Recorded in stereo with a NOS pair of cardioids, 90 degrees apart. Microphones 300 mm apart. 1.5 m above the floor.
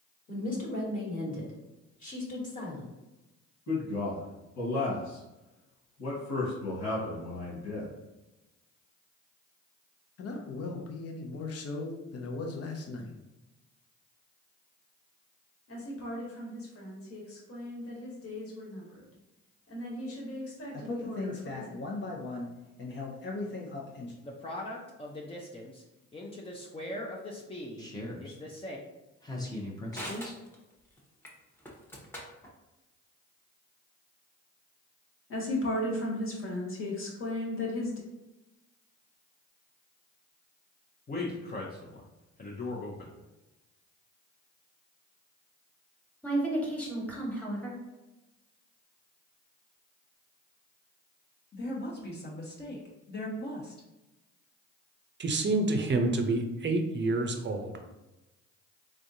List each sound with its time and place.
0.3 s a woman speaking: 25° left, 1.4 m
3.7 s a man speaking: 70° left, 1.9 m
10.2 s a man speaking: 55° left, 0.8 m
15.7 s a woman speaking: 50° left, 1.5 m
20.7 s a man speaking: 40° left, 0.9 m
24.2 s a man speaking: 20° left, 0.6 m
27.8 s a man speaking: 15° left, 0.8 m
29.9 s crushing: 10° left, 1.0 m
35.3 s a woman speaking: 45° left, 1.5 m
41.1 s a man speaking: 30° left, 0.8 m
46.2 s a woman speaking: 5° left, 1.7 m
51.5 s a woman speaking: 35° left, 1.1 m
55.2 s a man speaking: 40° right, 0.7 m